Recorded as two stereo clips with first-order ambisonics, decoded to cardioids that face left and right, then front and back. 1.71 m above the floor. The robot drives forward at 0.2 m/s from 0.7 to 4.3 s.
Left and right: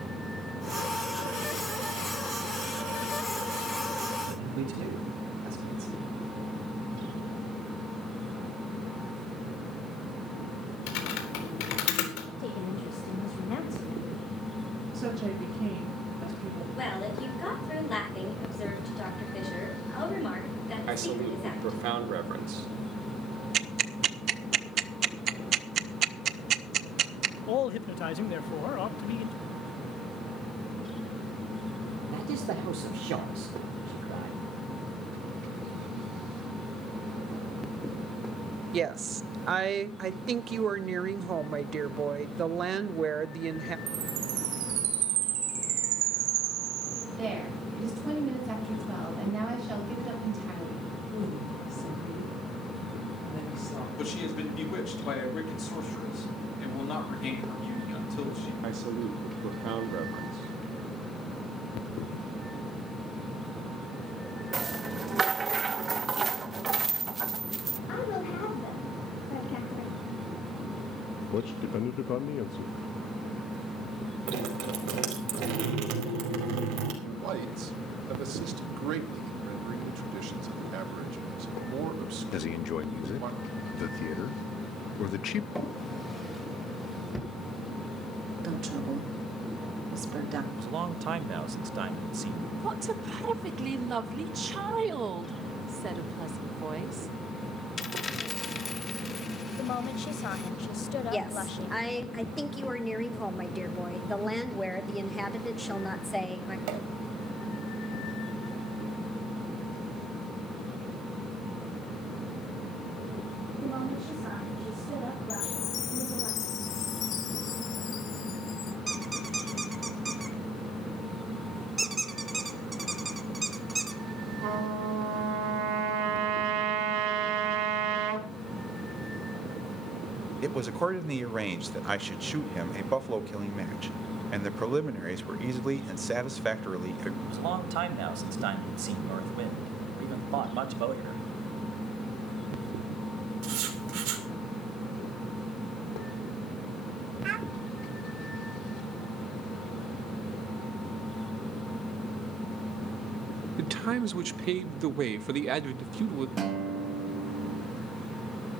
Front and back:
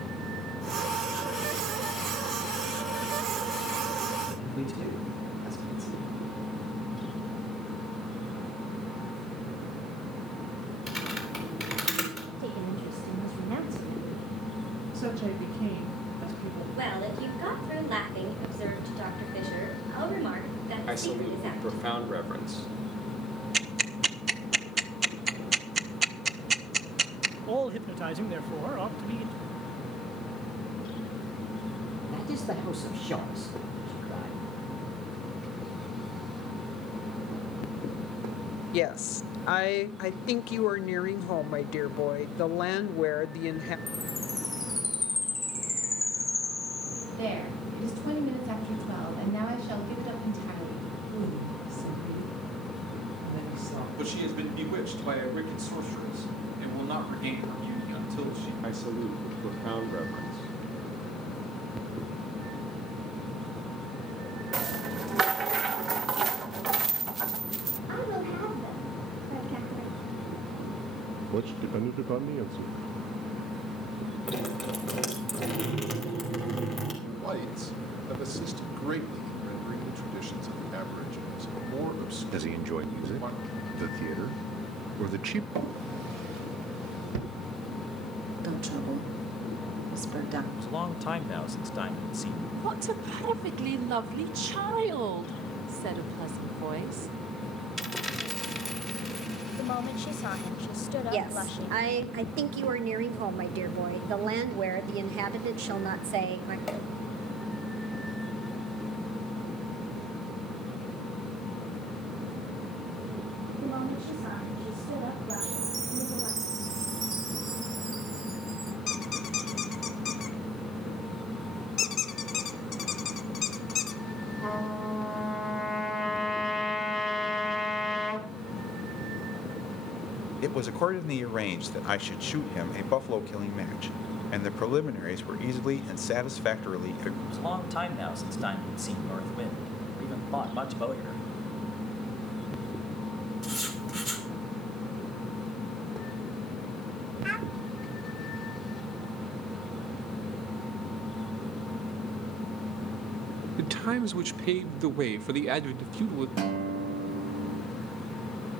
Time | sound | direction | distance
4.3 | a man speaking | 95° right | 4 m
10.9 | typing on a keyboard | 105° left | 3.5 m
12.4 | a woman speaking | 145° left | 2 m
14.9 | a woman speaking | 155° right | 3 m
16.7 | a woman speaking | 165° left | 8 m
20.9 | a man speaking | 105° right | 2.5 m
23.5 | ticking | 115° right | 0.6 m
27.5 | a man speaking | 120° left | 0.7 m
32.1 | a man speaking | 100° right | 1.7 m
38.7 | a woman speaking | 30° right | 0.6 m
43.9 | a chime | 80° right | 3.5 m
47.2 | a woman speaking | 155° right | 10 m
51.1 | a woman speaking | 155° left | 8 m
54.0 | a man speaking | 150° left | 4.5 m
58.6 | a man speaking | 120° right | 0.9 m
64.5 | a rattle | 135° right | 0.6 m
67.9 | a woman speaking | 140° left | 3.5 m
71.3 | a man speaking | 140° left | 0.6 m
74.3 | dripping | 110° right | 4.5 m
77.0 | a man speaking | 125° right | 1.9 m
82.3 | a man speaking | 135° left | 0.7 m
85.5 | a drawer | straight behind | 2.5 m
88.4 | a woman speaking | 140° right | 2.5 m
90.5 | a man speaking | 55° right | 0.9 m
92.5 | a woman speaking | 150° right | 1.1 m
97.8 | a dropped coin | 115° left | 1.0 m
99.6 | a woman speaking | 35° left | 0.7 m
101.1 | a woman speaking | straight behind | 1.2 m
106.7 | a pop | 90° right | 2.5 m
113.6 | a woman speaking | 155° right | 4 m
115.3 | a chime | 135° left | 1.5 m
118.9 | a squeak | 25° right | 1.1 m
124.4 | a trumpet | 90° right | 3.5 m
130.4 | a man speaking | 20° right | 0.7 m
137.2 | a man speaking | 90° right | 2.5 m
143.4 | writing | 105° right | 3 m
147.2 | a child speaking | 100° right | 0.9 m
153.6 | a man speaking | 140° right | 0.7 m
156.4 | a guitar | 150° right | 2 m